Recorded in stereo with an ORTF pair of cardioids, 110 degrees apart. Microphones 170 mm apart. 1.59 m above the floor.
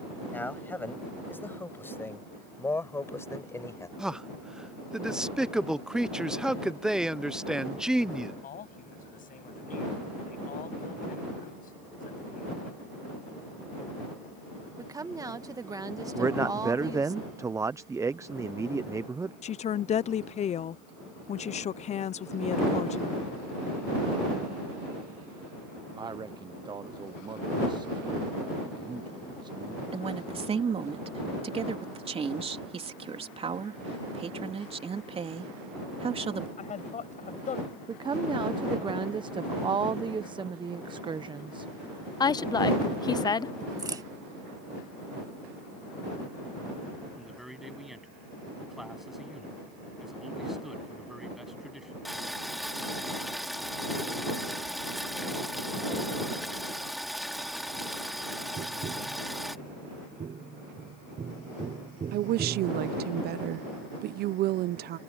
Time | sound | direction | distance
0.3 | a man speaking | 10° left | ?
4.0 | a man speaking | 5° right | ?
8.4 | a man speaking | 55° left | ?
14.8 | a woman speaking | 20° right | ?
16.1 | a man speaking | 20° right | ?
19.4 | a woman speaking | 40° left | ?
26.0 | a man speaking | 25° right | ?
29.9 | a woman speaking | 35° right | ?
36.6 | a man speaking | 45° left | ?
37.9 | a woman speaking | 30° right | ?
42.2 | a woman speaking | 25° left | ?
43.8 | a crack | 25° right | ?
47.2 | a man speaking | straight ahead | ?
52.0 | boiling | straight ahead | ?
58.6 | tapping | 35° right | ?
62.1 | a woman speaking | 65° right | ?